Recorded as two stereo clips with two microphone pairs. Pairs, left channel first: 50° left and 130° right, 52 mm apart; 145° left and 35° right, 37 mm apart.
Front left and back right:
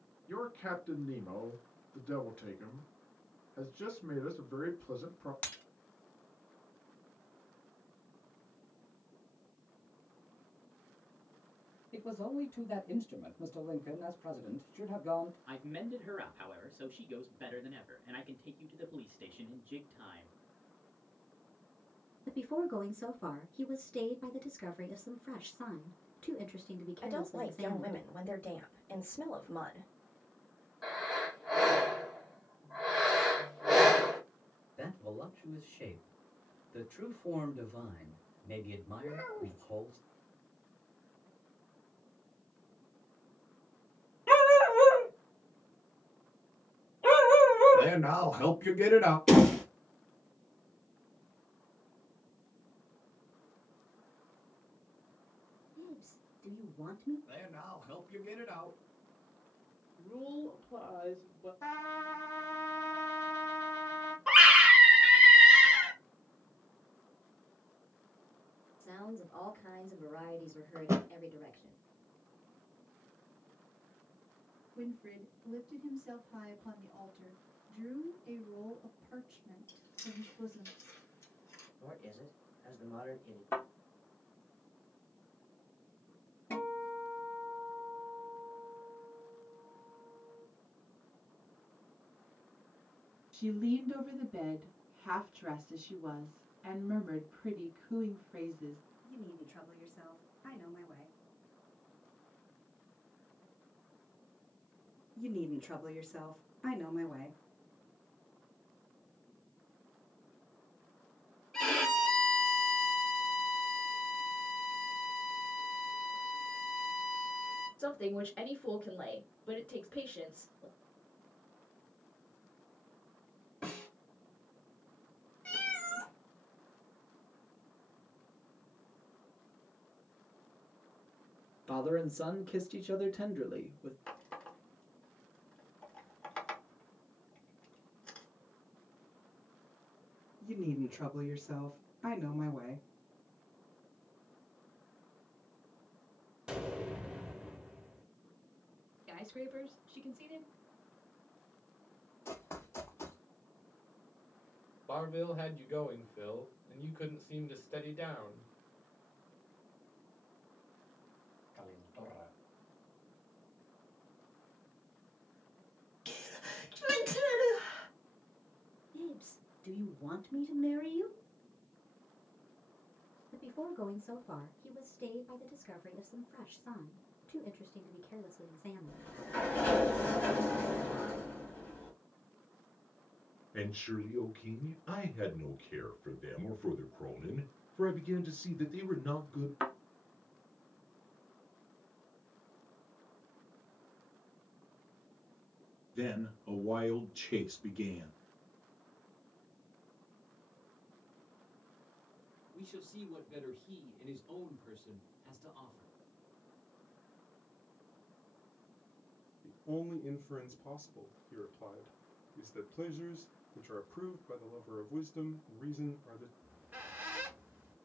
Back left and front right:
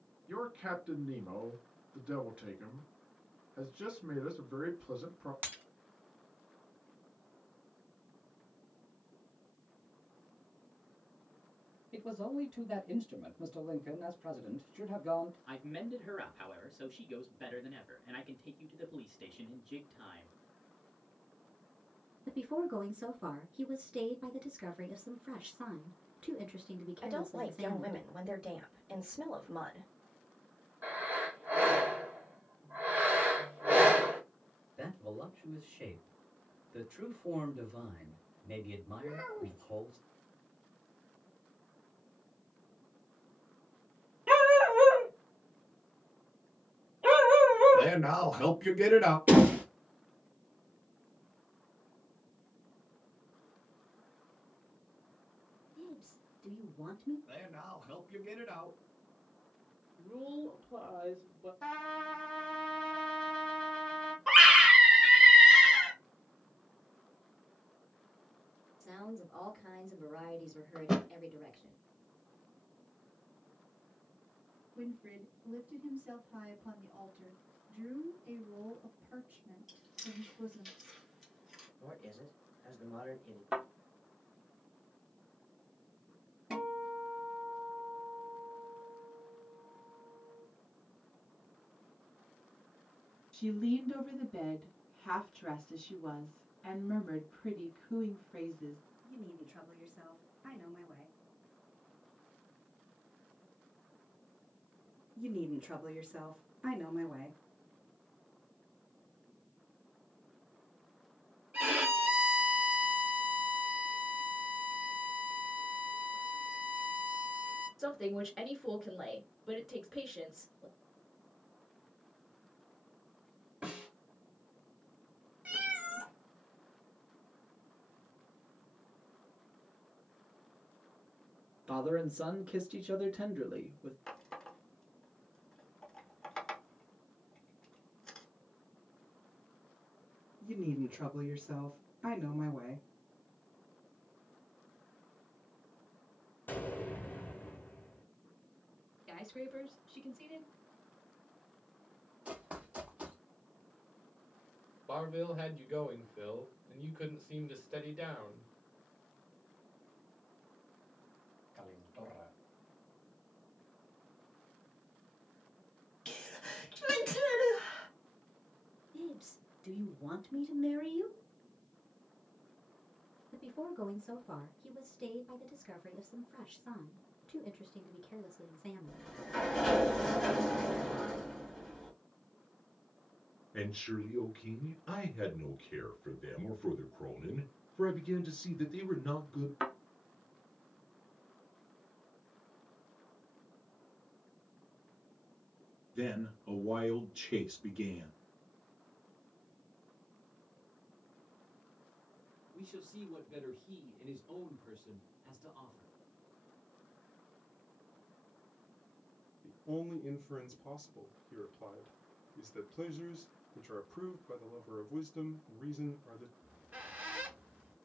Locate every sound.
0.3 s a man speaking: 5° left, 1.4 m
5.4 s breaking glass: 10° right, 1.9 m
11.9 s a man speaking: 25° left, 2 m
15.5 s a man speaking: 100° right, 1.3 m
22.3 s a woman speaking: 5° right, 1.2 m
27.0 s a woman speaking: 15° left, 1.9 m
30.8 s breathing: 40° right, 1.2 m
34.8 s a man speaking: 10° left, 2 m
39.0 s a child speaking: 5° right, 1.7 m
44.3 s a dog barking: 10° left, 0.9 m
47.7 s a man speaking: 50° left, 1.9 m
49.3 s a door slam: 25° right, 1.8 m
55.8 s a woman speaking: 45° left, 1.6 m
57.3 s a man speaking: 40° left, 2 m
60.0 s a woman speaking: straight ahead, 1.9 m
61.6 s a trumpet: 80° left, 0.7 m
64.3 s a scream: 85° right, 1.1 m
68.8 s a woman speaking: 40° left, 2 m
70.8 s a thud: 110° right, 0.7 m
74.8 s a woman speaking: 55° right, 1.6 m
79.7 s chewing: 50° left, 1.5 m
81.8 s a man speaking: 55° left, 1.6 m
83.5 s a thud: 15° left, 1.5 m
86.5 s a guitar: 35° left, 2 m
93.3 s a woman speaking: straight behind, 1.7 m
99.0 s a woman speaking: 15° left, 1.4 m
105.2 s a woman speaking: 15° right, 1.2 m
111.5 s a violin: 25° right, 1.1 m
117.8 s a woman speaking: 35° left, 1.2 m
123.6 s a snare drum: 10° right, 2 m
125.5 s a cat meowing: 5° right, 0.9 m
131.7 s a man speaking: 5° right, 1.2 m
134.1 s a running tap: 95° left, 0.9 m
140.4 s a woman speaking: 35° right, 1.4 m
146.5 s an explosion: 165° left, 0.7 m
149.1 s a man speaking: 95° right, 1.2 m
152.2 s running footsteps: 15° left, 0.8 m
154.9 s a man speaking: 20° left, 1.8 m
161.5 s a man speaking: 40° left, 1.7 m
166.1 s a sneeze: 115° left, 1.2 m
168.9 s a woman speaking: 30° left, 1.2 m
173.3 s a woman speaking: 60° left, 1.3 m
178.9 s a sliding door: 50° left, 1.7 m
183.5 s a man speaking: 95° left, 1.6 m
189.6 s a thud: 80° right, 0.7 m
195.9 s a man speaking: 50° right, 1.2 m
202.5 s a man speaking: 15° right, 2.0 m
209.4 s a man speaking: 70° left, 1.3 m
216.4 s a squeak: 70° right, 1.0 m